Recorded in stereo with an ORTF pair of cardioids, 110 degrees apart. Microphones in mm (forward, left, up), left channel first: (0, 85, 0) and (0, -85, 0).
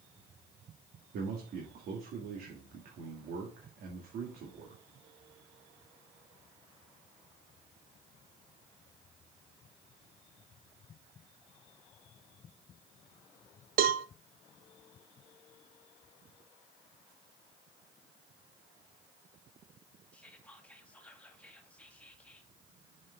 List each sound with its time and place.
1.1 s a man speaking: 60° right, 2.5 m
13.8 s a cowbell: 55° right, 0.8 m
20.1 s whispering: 10° left, 2.5 m